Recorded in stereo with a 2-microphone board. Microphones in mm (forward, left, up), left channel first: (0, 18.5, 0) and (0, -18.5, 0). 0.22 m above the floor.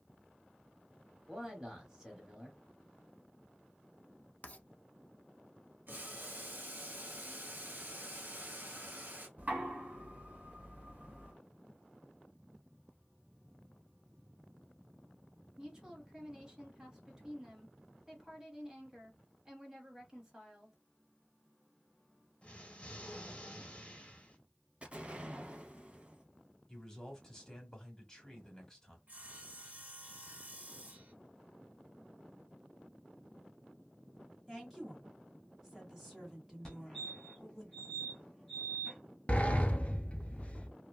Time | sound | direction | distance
1.3 | a man speaking | 15° right (ahead or behind) | 1.3 m
4.4 | writing | 40° left (ahead or behind) | 0.5 m
5.9 | boiling | 65° right (ahead or behind) | 1.3 m
9.4 | knocking | 45° right (ahead or behind) | 1.9 m
15.6 | a woman speaking | 20° right (ahead or behind) | 1.2 m
22.4 | an explosion | 30° left (ahead or behind) | 1.1 m
24.8 | an explosion | 35° right (ahead or behind) | 0.8 m
26.7 | a man speaking | 15° left (ahead or behind) | 1.1 m
29.1 | sawing | 40° right (ahead or behind) | 0.7 m
34.5 | a woman speaking | 10° right (ahead or behind) | 1.7 m
36.6 | a fire alarm | 15° left (ahead or behind) | 1.9 m
39.3 | a sliding door | 35° left (ahead or behind) | 0.5 m